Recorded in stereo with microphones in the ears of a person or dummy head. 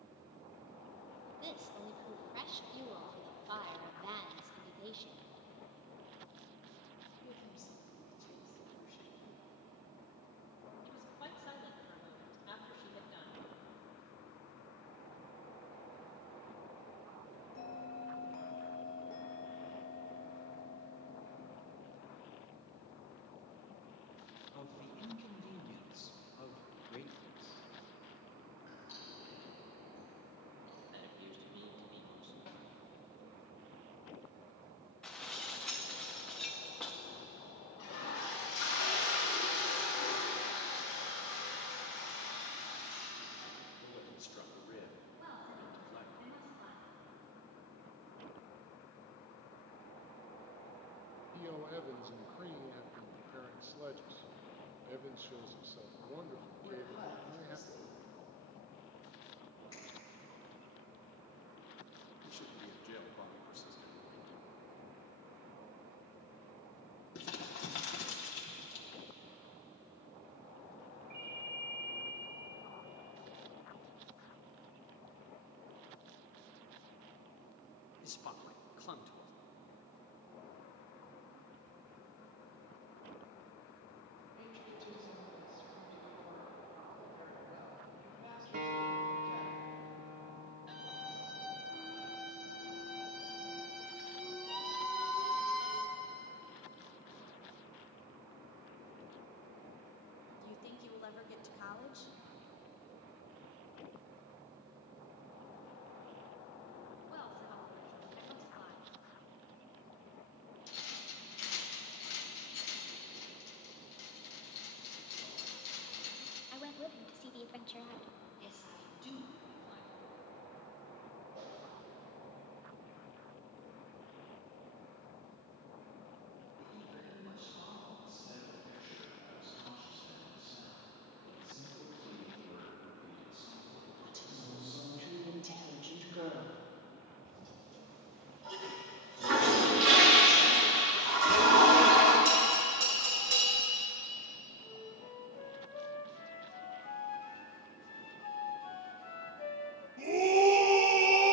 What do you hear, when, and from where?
1.3 s a woman speaking: 25° right (ahead or behind), 1.0 m
7.2 s a woman speaking: 65° left (ahead or behind), 3.5 m
10.8 s a woman speaking: 20° left (ahead or behind), 1.7 m
17.6 s a bell: 80° left, 1.3 m
24.5 s a woman speaking: 40° left (ahead or behind), 1.9 m
28.7 s crushing: 15° right (ahead or behind), 7.5 m
30.9 s a man speaking: 60° right (ahead or behind), 1.3 m
32.5 s a snare drum: 55° left (ahead or behind), 2 m
35.0 s dishes clattering: 5° left (ahead or behind), 1.2 m
37.8 s a toilet flushing: 65° left (ahead or behind), 7.5 m
43.7 s a man speaking: 80° left, 2 m
45.2 s a woman speaking: 65° right (ahead or behind), 2 m
51.3 s a man speaking: 15° right (ahead or behind), 0.9 m
56.6 s a man speaking: 50° left (ahead or behind), 4 m
59.7 s a finger snap: 30° left (ahead or behind), 4.5 m
62.2 s a man speaking: 70° left (ahead or behind), 1.5 m
67.2 s crumpling: 70° left (ahead or behind), 2.5 m
71.1 s a ringtone: 55° right (ahead or behind), 4.5 m
78.0 s a man speaking: 60° left (ahead or behind), 1.1 m
84.3 s a woman speaking: 35° right (ahead or behind), 3.5 m
88.5 s a guitar: 45° right (ahead or behind), 1.4 m
90.7 s a scream: 10° right (ahead or behind), 1.7 m
100.4 s a woman speaking: 60° left (ahead or behind), 0.9 m
107.1 s a woman speaking: 75° left (ahead or behind), 2 m
110.7 s a rattle: 70° left (ahead or behind), 1.1 m
116.5 s a woman speaking: 5° left (ahead or behind), 1.0 m
118.4 s a man speaking: centre (ahead or behind), 3.5 m
121.3 s a whoosh: 65° right (ahead or behind), 7.5 m
126.6 s a woman speaking: 80° right, 3.5 m
128.0 s a man speaking: 35° right (ahead or behind), 5.5 m
134.0 s a woman speaking: 45° right (ahead or behind), 3 m
137.2 s a toilet flushing: 80° right, 6 m
142.2 s a bell: 65° right (ahead or behind), 5 m
144.6 s a flute: 45° left (ahead or behind), 2.5 m
150.0 s a scream: 60° right (ahead or behind), 1.8 m